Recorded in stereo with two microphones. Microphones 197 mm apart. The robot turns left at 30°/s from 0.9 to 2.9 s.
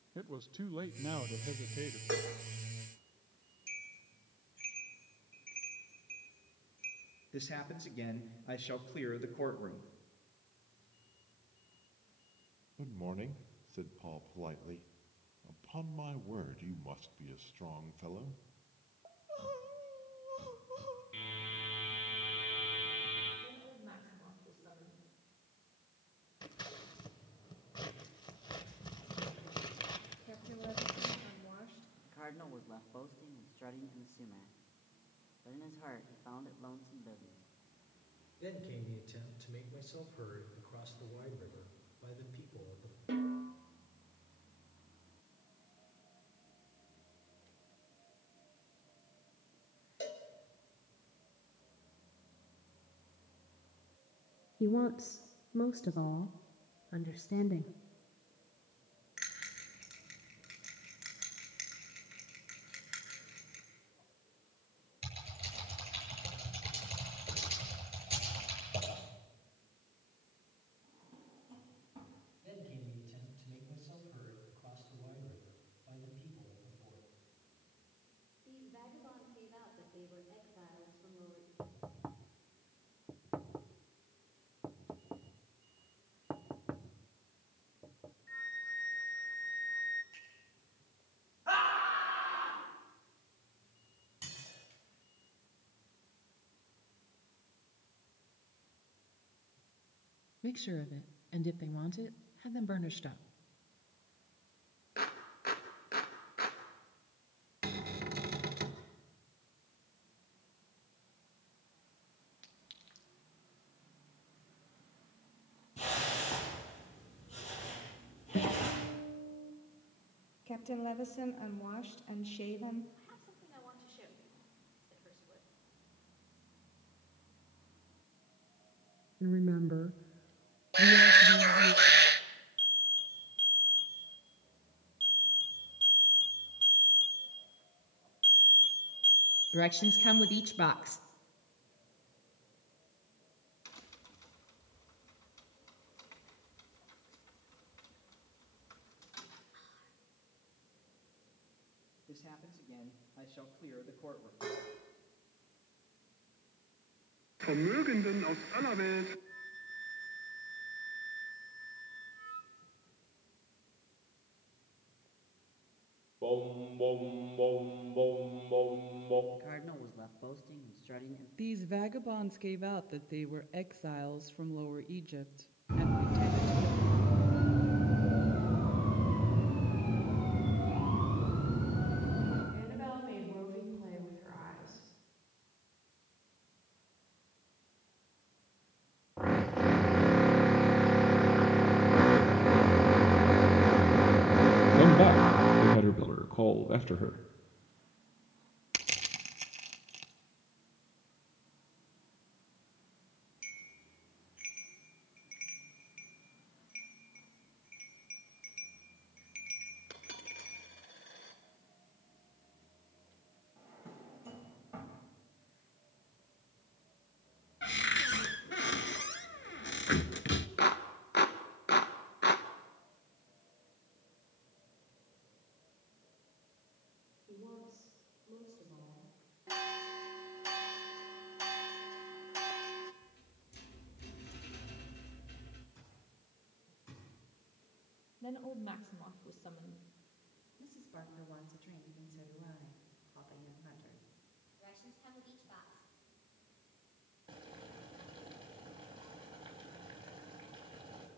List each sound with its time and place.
0.1 s a man speaking: 25° right, 0.6 m; by 2.0 s 55° right, 0.6 m
2.1 s dishes clattering: 75° right (ahead or behind), 2 m; by 2.4 s 70° right (ahead or behind), 2 m
3.7 s a bell: 65° left (ahead or behind), 3 m
7.3 s a man speaking: 65° left (ahead or behind), 1.7 m
12.8 s a man speaking: 35° right (ahead or behind), 0.8 m
19.1 s crying: 30° right (ahead or behind), 1.2 m
21.1 s a buzzer: 85° left, 7.5 m
23.4 s a woman speaking: 15° right (ahead or behind), 5.5 m
26.4 s scissors: 20° left (ahead or behind), 1.3 m
30.2 s a woman speaking: 70° left (ahead or behind), 3.5 m
32.0 s a man speaking: 10° left (ahead or behind), 1.7 m
38.4 s a man speaking: 70° left (ahead or behind), 4.5 m
43.1 s a snare drum: 60° right (ahead or behind), 1.6 m
50.0 s a cowbell: 65° left (ahead or behind), 2 m
54.6 s a woman speaking: 60° left (ahead or behind), 0.6 m
59.2 s a bell: 5° right (ahead or behind), 5.5 m
65.0 s typing on a keyboard: 30° right (ahead or behind), 7.5 m
70.8 s a drawer: 25° right (ahead or behind), 4 m
72.4 s a man speaking: 35° right (ahead or behind), 8.5 m
78.5 s a woman speaking: 10° right (ahead or behind), 5 m
81.6 s knocking: 5° right (ahead or behind), 0.5 m
88.3 s a flute: 15° left (ahead or behind), 4 m
90.1 s a finger snap: 15° left (ahead or behind), 9.5 m
91.5 s a scream: 15° right (ahead or behind), 8 m
94.2 s dishes clattering: 35° right (ahead or behind), 7 m
100.4 s a woman speaking: 70° left (ahead or behind), 0.7 m
105.0 s a clap: 50° left (ahead or behind), 1.4 m
107.6 s a cupboard door: 50° right (ahead or behind), 1.2 m
112.4 s a clink: 70° left (ahead or behind), 1.8 m
115.8 s a whoosh: 35° left (ahead or behind), 6.5 m
118.3 s a guitar: 75° left (ahead or behind), 1.5 m
120.5 s a woman speaking: 35° left (ahead or behind), 1.8 m
123.0 s a woman speaking: 5° right (ahead or behind), 5 m
129.2 s a woman speaking: 75° right (ahead or behind), 0.6 m
130.7 s a shout: 55° right (ahead or behind), 0.9 m
132.6 s an alarm: 25° right (ahead or behind), 3 m
139.5 s a woman speaking: 60° left (ahead or behind), 0.6 m
143.7 s a crack: 15° left (ahead or behind), 2 m
149.5 s whispering: 70° right (ahead or behind), 1.4 m
152.1 s a man speaking: 20° left (ahead or behind), 2 m
154.4 s dishes clattering: 25° left (ahead or behind), 9 m
157.4 s a man speaking: 65° right (ahead or behind), 0.5 m
159.3 s a flute: 80° right, 1.0 m
166.2 s singing: 40° right (ahead or behind), 2.5 m
169.3 s a man speaking: 55° left (ahead or behind), 1.5 m
171.4 s a woman speaking: 50° right (ahead or behind), 0.6 m
175.7 s a siren: 55° left (ahead or behind), 10 m; by 182.4 s 45° left (ahead or behind), 14.5 m
182.5 s a woman speaking: 10° right (ahead or behind), 9 m
189.2 s a drill: centre (ahead or behind), 0.7 m
194.8 s a man speaking: 35° left (ahead or behind), 0.7 m
198.7 s crushing: 35° right (ahead or behind), 1.0 m
203.4 s a bell: 5° right (ahead or behind), 1.7 m
209.9 s a dropped coin: 75° left (ahead or behind), 2.5 m
213.6 s a drawer: 10° right (ahead or behind), 4 m
217.6 s a cupboard door: 70° left (ahead or behind), 0.6 m
220.6 s a clap: 60° left (ahead or behind), 0.9 m
227.3 s a woman speaking: 35° right (ahead or behind), 4.5 m
229.5 s a bell: 15° right (ahead or behind), 1.4 m
233.0 s a rattle: 60° left (ahead or behind), 1.5 m
235.8 s an alarm clock: 15° left (ahead or behind), 10 m
238.2 s a woman speaking: 30° left (ahead or behind), 1.9 m
240.6 s a woman speaking: 85° left, 4.5 m
244.6 s a woman speaking: 25° left (ahead or behind), 7 m
247.3 s boiling: 25° right (ahead or behind), 4 m